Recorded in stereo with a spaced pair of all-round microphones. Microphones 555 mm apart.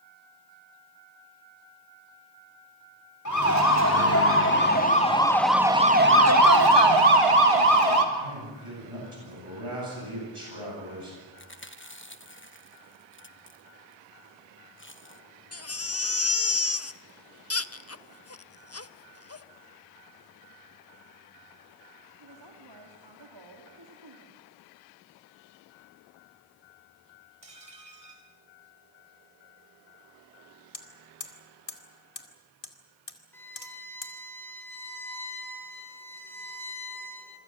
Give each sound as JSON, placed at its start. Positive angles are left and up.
{"t": 3.2, "sound": "a siren", "side_deg": 30, "distance_m": 4.0}
{"t": 8.2, "sound": "a man speaking", "side_deg": -60, "distance_m": 10.0}
{"t": 11.4, "sound": "chewing", "side_deg": 20, "distance_m": 0.9}
{"t": 15.5, "sound": "a baby crying", "side_deg": 25, "distance_m": 0.6}
{"t": 22.2, "sound": "a woman speaking", "side_deg": -50, "distance_m": 3.0}
{"t": 27.4, "sound": "dishes clattering", "side_deg": -80, "distance_m": 5.0}
{"t": 30.7, "sound": "hammering", "side_deg": 85, "distance_m": 1.9}
{"t": 33.3, "sound": "a violin", "side_deg": 5, "distance_m": 3.5}